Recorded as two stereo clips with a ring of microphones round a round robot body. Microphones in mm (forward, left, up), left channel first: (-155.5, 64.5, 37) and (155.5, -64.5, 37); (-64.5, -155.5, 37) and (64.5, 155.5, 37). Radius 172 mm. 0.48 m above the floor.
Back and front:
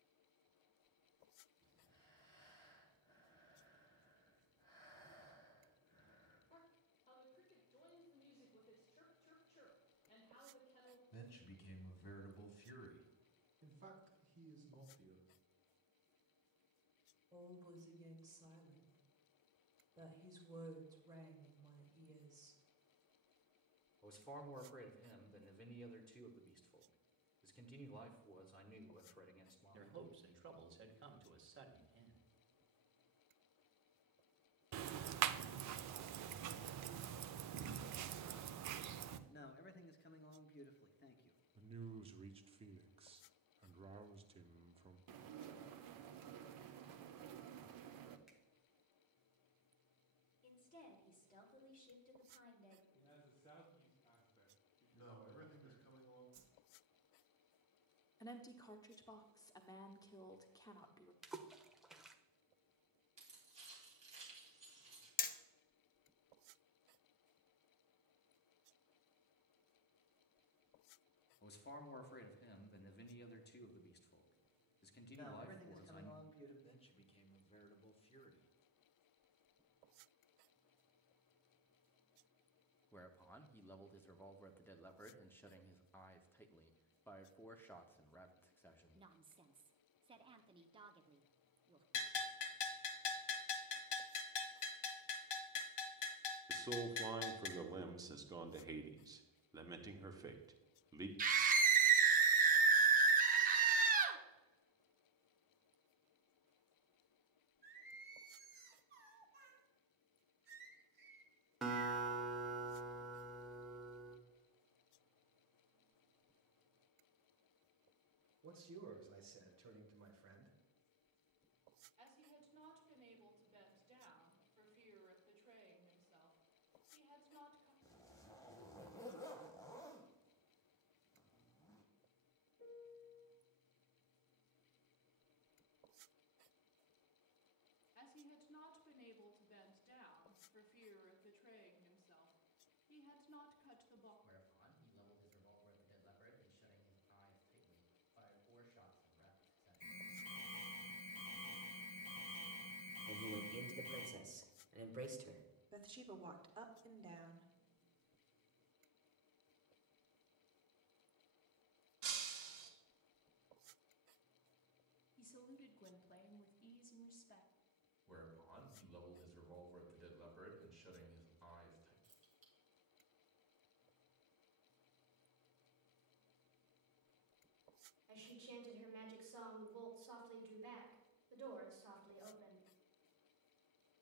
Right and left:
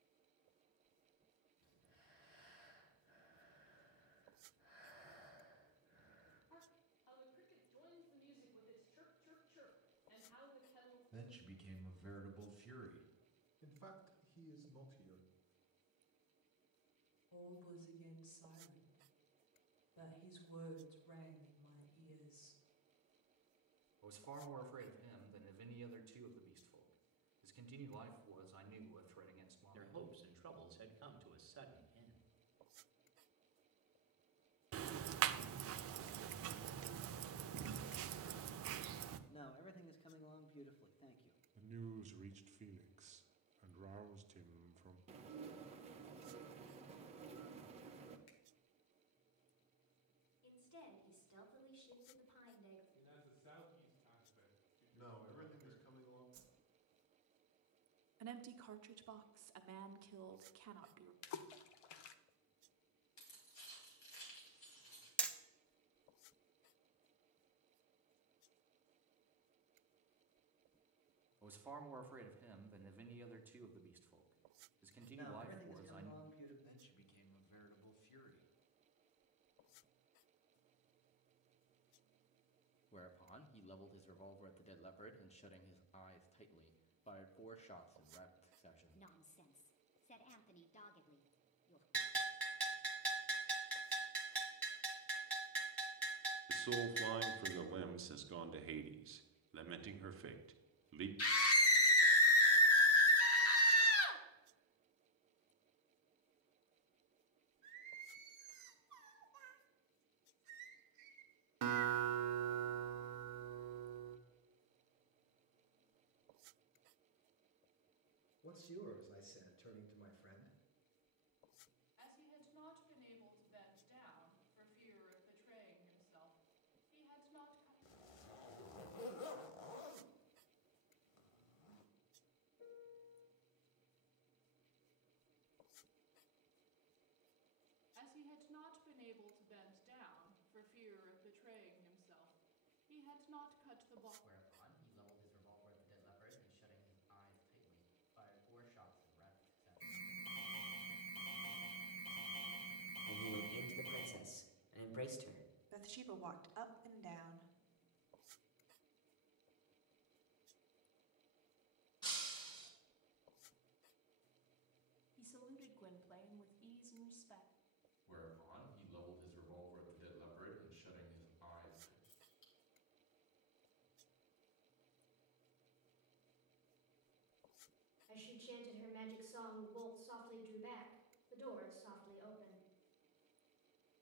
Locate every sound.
1.6 s breathing: 125° right, 3 m
6.5 s a woman speaking: 130° right, 1.8 m
11.1 s a man speaking: 170° left, 1.8 m
13.6 s a man speaking: 80° right, 3 m
17.3 s a woman speaking: 100° right, 2.5 m
24.0 s a man speaking: 70° left, 1.2 m
29.7 s a man speaking: 25° left, 1.4 m
34.7 s ticking: 20° left, 0.6 m
39.3 s a man speaking: 175° right, 0.8 m
41.5 s a man speaking: 30° left, 0.7 m
45.1 s dishes clattering: 5° right, 0.8 m
48.3 s a finger snap: 110° right, 1.2 m
50.4 s a woman speaking: 140° right, 2 m
52.9 s a man speaking: 130° right, 2.5 m
54.9 s a man speaking: 155° right, 3 m
56.3 s a whoosh: 20° left, 1.0 m
58.2 s a woman speaking: 80° left, 0.9 m
61.2 s a splash: 110° right, 0.6 m
63.2 s keys jangling: 95° right, 3 m
65.2 s hammering: 165° left, 0.6 m
71.4 s a man speaking: 145° left, 1.0 m
75.1 s a man speaking: 125° right, 2 m
76.6 s a man speaking: 130° right, 1.1 m
82.9 s a man speaking: 130° right, 0.7 m
89.0 s a woman speaking: 75° right, 0.7 m
91.9 s a bell: 160° left, 1.4 m
96.5 s a man speaking: 50° left, 0.9 m
101.2 s a scream: 80° right, 1.0 m
107.6 s singing: 35° left, 1.6 m
111.6 s a guitar: 65° left, 1.1 m
118.4 s a man speaking: 60° right, 1.5 m
122.0 s a woman speaking: 95° right, 3.5 m
127.8 s a zipper: 120° right, 0.7 m
132.6 s a piano: 155° right, 2.0 m
137.9 s a woman speaking: 120° left, 1.1 m
144.2 s a man speaking: 145° right, 3.5 m
149.8 s an alarm: 155° right, 3.5 m
153.1 s a man speaking: 90° right, 1.4 m
155.7 s a woman speaking: 50° left, 1.1 m
162.0 s breaking glass: 35° right, 1.9 m
165.2 s a woman speaking: 170° left, 1.2 m
168.1 s a man speaking: 110° right, 4 m
172.0 s keys jangling: 90° right, 1.9 m
178.1 s a woman speaking: 50° right, 2.5 m